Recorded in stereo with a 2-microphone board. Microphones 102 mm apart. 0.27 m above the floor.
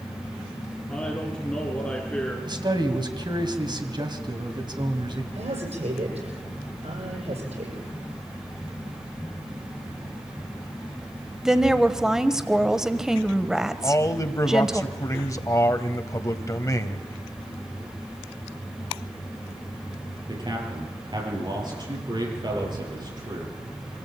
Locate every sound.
0.9 s a man speaking: 10° left (ahead or behind), 3.5 m
2.5 s a man speaking: 45° right (ahead or behind), 2.0 m
5.3 s a woman speaking: 85° right, 8 m
11.4 s a woman speaking: 5° right (ahead or behind), 1.1 m
13.8 s a man speaking: 30° left (ahead or behind), 1.1 m
20.3 s a man speaking: 40° right (ahead or behind), 7 m